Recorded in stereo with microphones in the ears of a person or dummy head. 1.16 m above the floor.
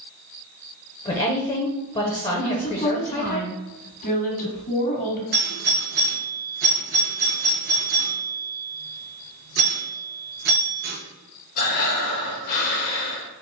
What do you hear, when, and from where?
1.1 s a woman speaking: 25° left (ahead or behind), 0.6 m
2.4 s a woman speaking: 45° left (ahead or behind), 1.5 m
5.3 s a doorbell: 50° right (ahead or behind), 1.6 m
11.6 s breathing: 40° left (ahead or behind), 1.1 m